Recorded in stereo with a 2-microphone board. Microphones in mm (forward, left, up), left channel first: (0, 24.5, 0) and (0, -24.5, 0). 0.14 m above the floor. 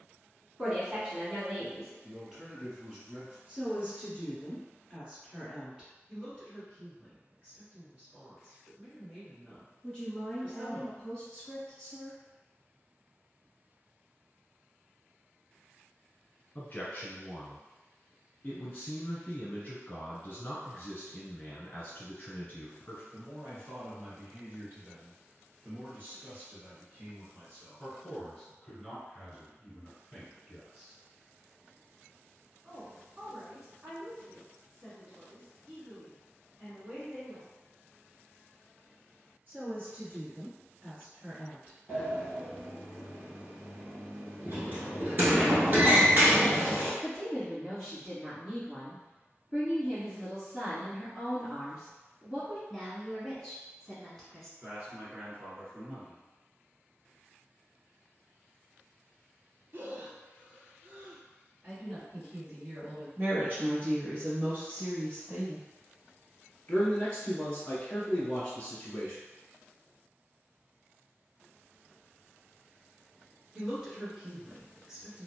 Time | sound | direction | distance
0.6 | a woman speaking | 15° right (ahead or behind) | 1.3 m
2.0 | a man speaking | 15° right (ahead or behind) | 1.5 m
3.5 | a woman speaking | 20° right (ahead or behind) | 1.3 m
6.1 | a woman speaking | 25° right (ahead or behind) | 1.8 m
9.8 | a woman speaking | 15° left (ahead or behind) | 1.2 m
16.6 | a man speaking | 40° left (ahead or behind) | 1.2 m
23.1 | a man speaking | 40° right (ahead or behind) | 1.5 m
27.8 | a man speaking | 5° right (ahead or behind) | 1.6 m
32.6 | a woman speaking | 20° right (ahead or behind) | 1.7 m
39.5 | a woman speaking | 40° right (ahead or behind) | 1.9 m
41.9 | a sliding door | 45° right (ahead or behind) | 1.0 m
47.0 | a woman speaking | 5° right (ahead or behind) | 1.8 m
52.7 | a woman speaking | 5° left (ahead or behind) | 1.1 m
54.6 | a man speaking | 35° right (ahead or behind) | 1.6 m
59.7 | breathing | 50° right (ahead or behind) | 0.5 m
61.6 | a woman speaking | 30° right (ahead or behind) | 2.0 m
63.2 | a woman speaking | 35° right (ahead or behind) | 1.2 m
66.7 | a man speaking | 20° left (ahead or behind) | 1.2 m
73.5 | a woman speaking | 15° right (ahead or behind) | 1.6 m